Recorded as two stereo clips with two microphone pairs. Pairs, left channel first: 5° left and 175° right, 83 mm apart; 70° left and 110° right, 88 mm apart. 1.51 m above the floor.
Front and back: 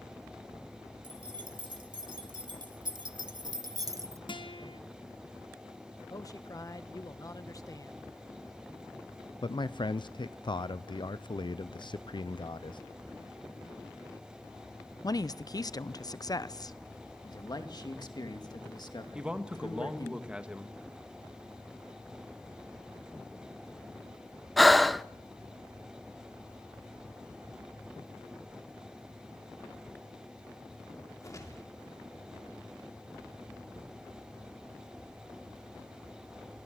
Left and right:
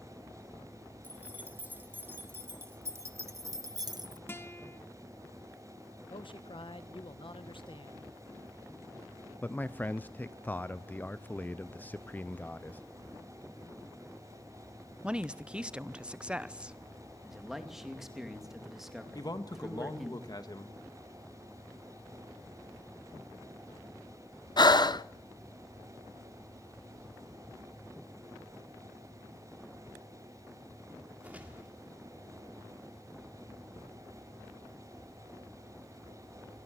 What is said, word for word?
Oh, she cried, you will not understand. Let my friends take thought of the artful aid of the Cyprian goddess. Money is the keystone to success. The delight she experienced at the discovery. Yvonne took a long look at him.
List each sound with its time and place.
1.0 s keys jangling: straight behind, 3 m; by 4.2 s 125° right, 0.9 m
4.3 s a guitar: 5° left, 1.1 m
6.1 s a man speaking: 55° left, 1.1 m
9.4 s a man speaking: 5° left, 0.6 m
15.0 s a woman speaking: 30° right, 0.7 m
17.2 s a man speaking: 25° right, 2.5 m
19.1 s a man speaking: 110° left, 1.9 m
24.6 s breathing: 100° left, 0.6 m
31.2 s a whoosh: 40° right, 2.5 m